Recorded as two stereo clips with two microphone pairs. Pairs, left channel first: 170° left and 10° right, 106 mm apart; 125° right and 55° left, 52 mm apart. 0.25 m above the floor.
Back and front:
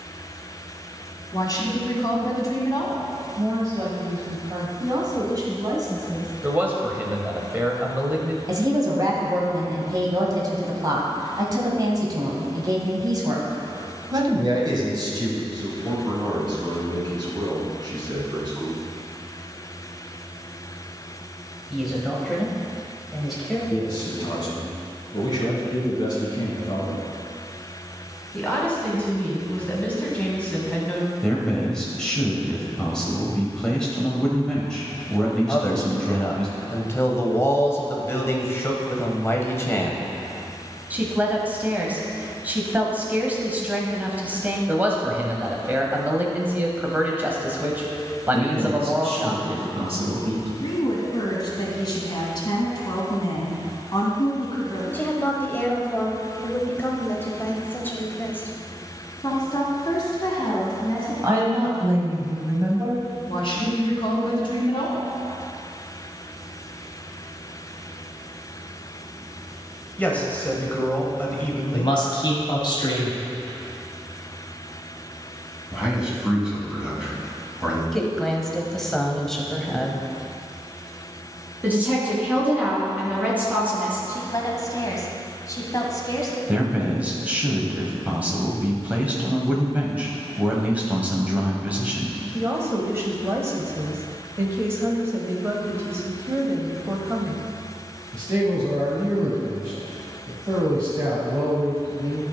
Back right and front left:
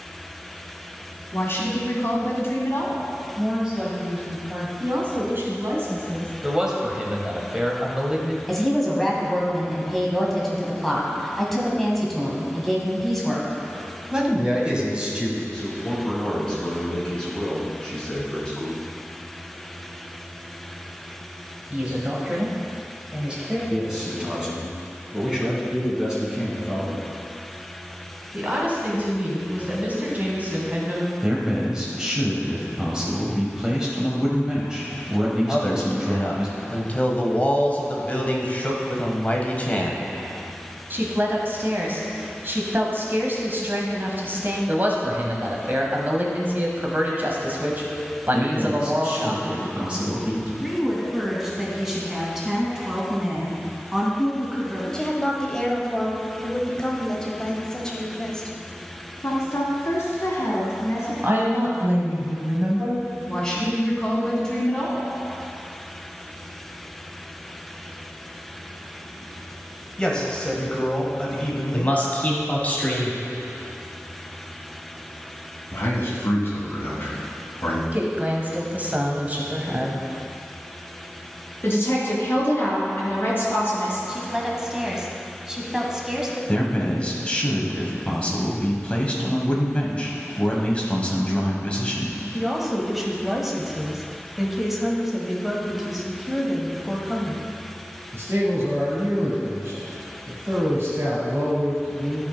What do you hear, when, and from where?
1.3 s a woman speaking: 150° right, 1.6 m
3.4 s a woman speaking: 5° right, 1.3 m
4.8 s a woman speaking: 30° left, 1.7 m
6.4 s a man speaking: 10° left, 1.1 m
8.5 s a woman speaking: 40° right, 1.4 m
14.1 s a man speaking: 10° right, 1.7 m
15.5 s a man speaking: 55° right, 3 m
21.7 s a man speaking: 75° left, 1.5 m
23.7 s a man speaking: 130° left, 1.9 m
28.3 s a woman speaking: 95° left, 2 m
31.2 s a man speaking: 95° left, 1.2 m
35.5 s a man speaking: 155° right, 1.1 m
40.9 s a woman speaking: 55° left, 1.3 m
44.7 s a man speaking: 45° left, 1.2 m
48.3 s a man speaking: 15° right, 3 m
50.6 s a woman speaking: 130° left, 2.5 m
54.9 s a woman speaking: 175° right, 1.0 m
59.2 s a woman speaking: 145° right, 1.6 m
61.2 s a woman speaking: 35° left, 1.9 m
63.3 s a woman speaking: 155° left, 2 m
70.0 s a man speaking: 155° right, 1.4 m
71.7 s a man speaking: straight behind, 1.6 m
75.7 s a man speaking: 95° right, 2 m
77.9 s a woman speaking: 80° left, 1.2 m
81.6 s a woman speaking: 85° right, 3 m
84.1 s a woman speaking: 125° left, 1.3 m
86.5 s a man speaking: 75° right, 1.4 m
92.3 s a woman speaking: 30° right, 1.2 m
98.1 s a man speaking: 30° left, 2 m